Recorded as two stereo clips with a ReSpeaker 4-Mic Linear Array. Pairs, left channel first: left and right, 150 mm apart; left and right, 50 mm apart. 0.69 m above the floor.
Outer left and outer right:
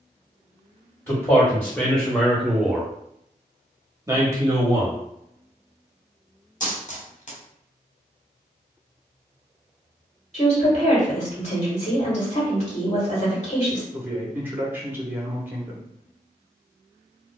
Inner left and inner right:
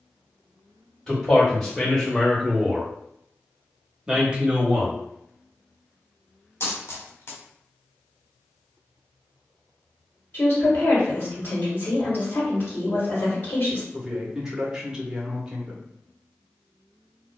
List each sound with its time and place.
1.1 s a man speaking: 10° left (ahead or behind), 1.4 m; by 5.0 s 20° right (ahead or behind), 1.7 m
6.6 s a dropped coin: 60° left (ahead or behind), 1.1 m
10.3 s a woman speaking: 50° left (ahead or behind), 1.7 m
13.9 s a man speaking: 15° right (ahead or behind), 1.1 m